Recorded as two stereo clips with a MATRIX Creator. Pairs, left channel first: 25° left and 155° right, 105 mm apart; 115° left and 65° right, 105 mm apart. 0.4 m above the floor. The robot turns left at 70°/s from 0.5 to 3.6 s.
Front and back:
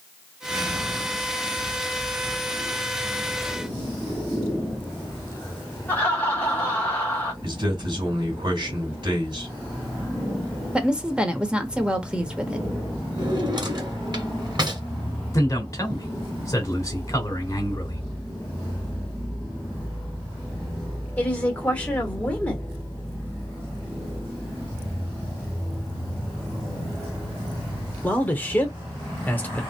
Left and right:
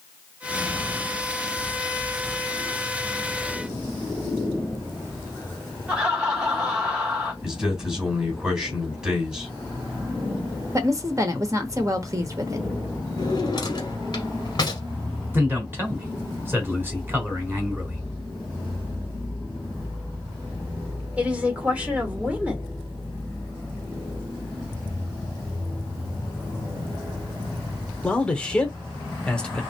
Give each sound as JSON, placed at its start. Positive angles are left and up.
{"t": 5.9, "sound": "laughter", "azimuth_deg": -5, "distance_m": 0.9}
{"t": 7.4, "sound": "a man speaking", "azimuth_deg": -150, "distance_m": 2.0}
{"t": 10.7, "sound": "a woman speaking", "azimuth_deg": -85, "distance_m": 0.9}
{"t": 13.2, "sound": "a drawer", "azimuth_deg": 155, "distance_m": 1.1}
{"t": 15.3, "sound": "a man speaking", "azimuth_deg": -15, "distance_m": 1.7}
{"t": 21.2, "sound": "a woman speaking", "azimuth_deg": -20, "distance_m": 1.2}
{"t": 28.0, "sound": "a man speaking", "azimuth_deg": 55, "distance_m": 0.9}